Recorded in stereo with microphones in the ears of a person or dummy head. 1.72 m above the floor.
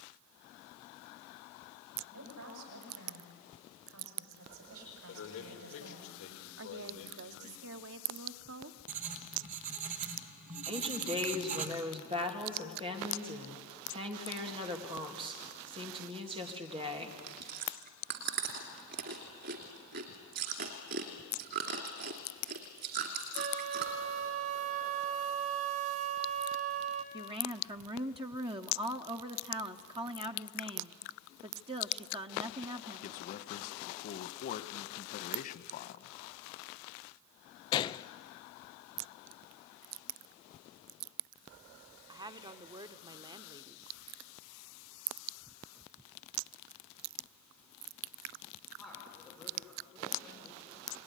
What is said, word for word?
Ancient days when there was battles and famines and hang fairs and other pomps seemed to me as yesterday. He ran from room to room all over the palace, calling out his name, but still she saw nothing of him. Gives a reference to the full report in the Confederation file. I have it on the word of my landlady.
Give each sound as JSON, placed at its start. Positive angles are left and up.
{"t": 2.1, "sound": "a woman speaking", "side_deg": -80, "distance_m": 7.0}
{"t": 5.1, "sound": "a man speaking", "side_deg": 75, "distance_m": 3.0}
{"t": 6.6, "sound": "a woman speaking", "side_deg": -65, "distance_m": 1.1}
{"t": 8.9, "sound": "writing", "side_deg": -45, "distance_m": 1.4}
{"t": 10.7, "sound": "a woman speaking", "side_deg": -30, "distance_m": 2.5}
{"t": 17.3, "sound": "chewing", "side_deg": -50, "distance_m": 2.5}
{"t": 23.4, "sound": "a flute", "side_deg": -60, "distance_m": 1.1}
{"t": 27.1, "sound": "a woman speaking", "side_deg": -25, "distance_m": 0.6}
{"t": 33.0, "sound": "a man speaking", "side_deg": 40, "distance_m": 1.2}
{"t": 37.7, "sound": "a gunshot", "side_deg": 25, "distance_m": 0.6}
{"t": 42.1, "sound": "a woman speaking", "side_deg": -20, "distance_m": 0.8}
{"t": 48.8, "sound": "a man speaking", "side_deg": -5, "distance_m": 7.5}